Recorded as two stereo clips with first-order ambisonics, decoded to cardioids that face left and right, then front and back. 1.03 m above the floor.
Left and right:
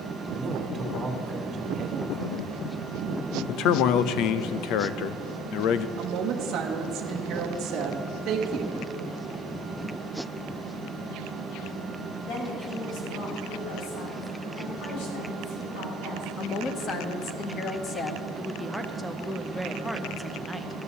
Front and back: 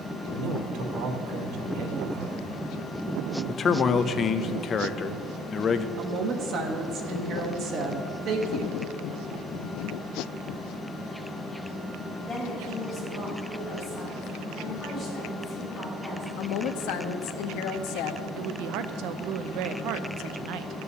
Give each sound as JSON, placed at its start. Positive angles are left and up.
{"t": 0.3, "sound": "a man speaking", "azimuth_deg": -165, "distance_m": 3.0}
{"t": 3.5, "sound": "a man speaking", "azimuth_deg": 60, "distance_m": 0.6}
{"t": 6.0, "sound": "a woman speaking", "azimuth_deg": -135, "distance_m": 1.2}
{"t": 12.2, "sound": "a woman speaking", "azimuth_deg": 80, "distance_m": 5.5}
{"t": 16.4, "sound": "a woman speaking", "azimuth_deg": 30, "distance_m": 1.1}
{"t": 18.4, "sound": "a woman speaking", "azimuth_deg": 180, "distance_m": 0.8}